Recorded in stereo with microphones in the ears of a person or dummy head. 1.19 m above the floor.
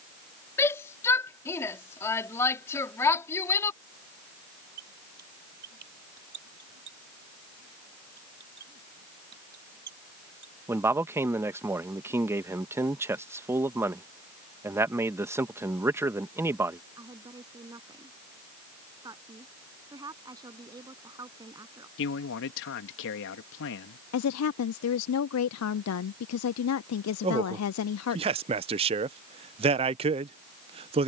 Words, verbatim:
Mister Penis, I'd like to wrap you in a... When Babo came the next morning, the king gave him ten chests full of money, and that made the simpleton richer than anybody. I had better say nothing, thought he. Perhaps I shall be able to help him after all. He only wanted time to carry out her plan. As it happens, there is no great harm done, because I do not think Isabella oh, has any heart. Yes, Master Sheriff, that I could. For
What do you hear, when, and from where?
0.6 s a shout: 10° left (ahead or behind)
4.8 s a squeak: 50° right (ahead or behind)
10.7 s a man speaking: 10° right (ahead or behind)
17.0 s a woman speaking: 15° right (ahead or behind)
22.0 s a man speaking: 65° left (ahead or behind)
24.1 s a woman speaking: 75° left (ahead or behind)
27.2 s a man speaking: 25° right (ahead or behind)